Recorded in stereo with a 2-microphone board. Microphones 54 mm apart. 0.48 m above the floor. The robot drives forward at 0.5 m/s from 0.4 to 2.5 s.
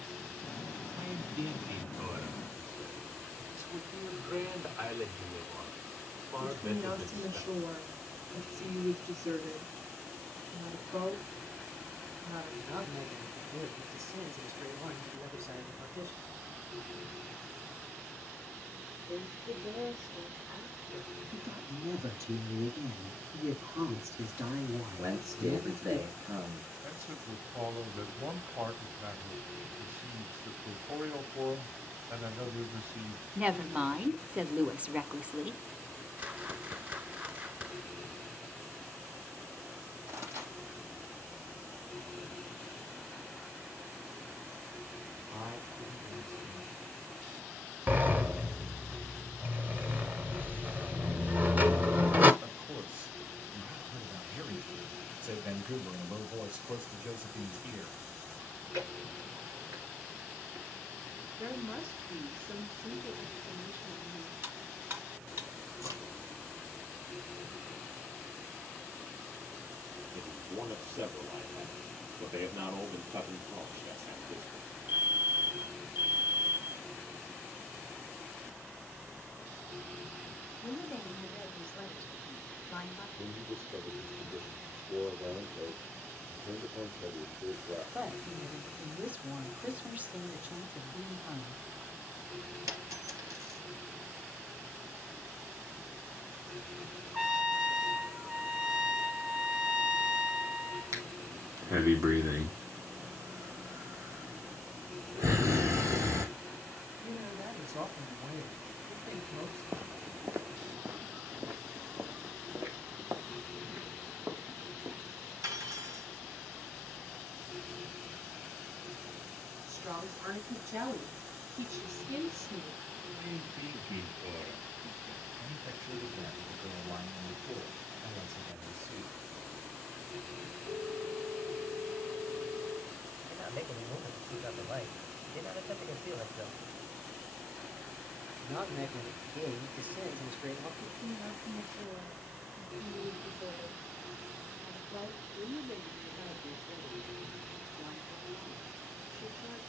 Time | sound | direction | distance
0.9 | a man speaking | 55° right (ahead or behind) | 4.5 m
6.4 | a woman speaking | 70° right (ahead or behind) | 4 m
12.6 | a man speaking | 60° right (ahead or behind) | 3 m
19.1 | a woman speaking | 65° right (ahead or behind) | 5.5 m
21.3 | a woman speaking | 55° right (ahead or behind) | 6 m
25.0 | a man speaking | 70° right (ahead or behind) | 7.5 m
26.8 | a man speaking | 40° right (ahead or behind) | 2 m
33.4 | a woman speaking | 25° right (ahead or behind) | 0.7 m
36.2 | a whoosh | 35° right (ahead or behind) | 1.8 m
40.1 | a pop | 50° right (ahead or behind) | 7.5 m
45.3 | a man speaking | 60° right (ahead or behind) | 2.5 m
47.9 | a sliding door | 35° right (ahead or behind) | 0.9 m
52.4 | a man speaking | 25° right (ahead or behind) | 2.5 m
58.4 | chewing | 65° right (ahead or behind) | 5 m
61.4 | a woman speaking | 45° right (ahead or behind) | 3.5 m
64.4 | cutlery clinking | 40° right (ahead or behind) | 2.5 m
65.8 | a crack | 70° right (ahead or behind) | 6 m
70.1 | a man speaking | 40° right (ahead or behind) | 6.5 m
74.9 | a fire alarm | 35° right (ahead or behind) | 5 m
80.6 | a woman speaking | 20° left (ahead or behind) | 1.5 m
83.2 | a man speaking | 50° right (ahead or behind) | 6.5 m
87.9 | a woman speaking | 25° right (ahead or behind) | 1.3 m
92.7 | a dropped coin | 75° right (ahead or behind) | 3 m
97.1 | a trumpet | 15° right (ahead or behind) | 1.8 m
100.9 | breathing | 65° right (ahead or behind) | 2.5 m
107.0 | a woman speaking | 60° right (ahead or behind) | 2.5 m
109.7 | footsteps | 40° right (ahead or behind) | 0.6 m
115.4 | cutlery clinking | 80° right | 3 m
119.7 | a woman speaking | 55° right (ahead or behind) | 5.5 m
123.1 | a man speaking | 70° right (ahead or behind) | 7.5 m
125.4 | a man speaking | 55° right (ahead or behind) | 3 m
130.7 | a phone ringing | 55° right (ahead or behind) | 5.5 m
133.2 | a man speaking | 50° right (ahead or behind) | 2.5 m
138.4 | a man speaking | 30° right (ahead or behind) | 1.1 m
140.8 | a woman speaking | 55° right (ahead or behind) | 5.5 m
145.3 | a woman speaking | 60° right (ahead or behind) | 7.5 m